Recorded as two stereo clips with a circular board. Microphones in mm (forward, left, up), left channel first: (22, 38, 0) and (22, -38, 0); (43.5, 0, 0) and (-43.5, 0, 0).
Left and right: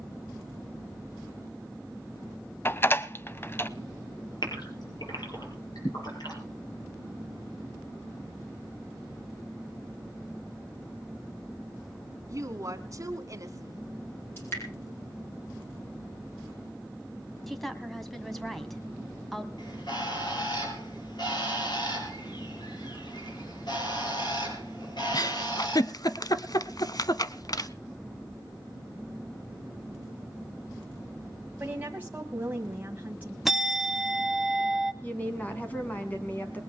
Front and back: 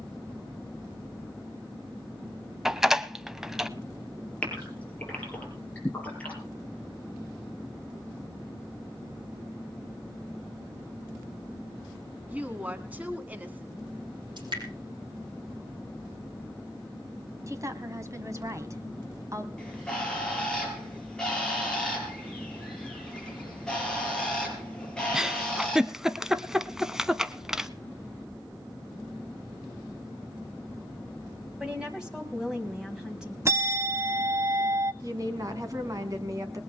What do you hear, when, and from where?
2.6 s a door slam: 100° left, 0.7 m
4.4 s a gasp: 75° left, 5.5 m
12.3 s a woman speaking: 115° right, 2 m
14.4 s dripping: 145° left, 4.5 m
17.5 s a woman speaking: 175° left, 1.8 m
19.6 s a bird: 80° left, 5.5 m
25.1 s a giggle: 95° left, 0.7 m
31.6 s a woman speaking: 110° right, 1.5 m
33.5 s a bell: 175° right, 0.7 m
35.0 s a woman speaking: 150° left, 2 m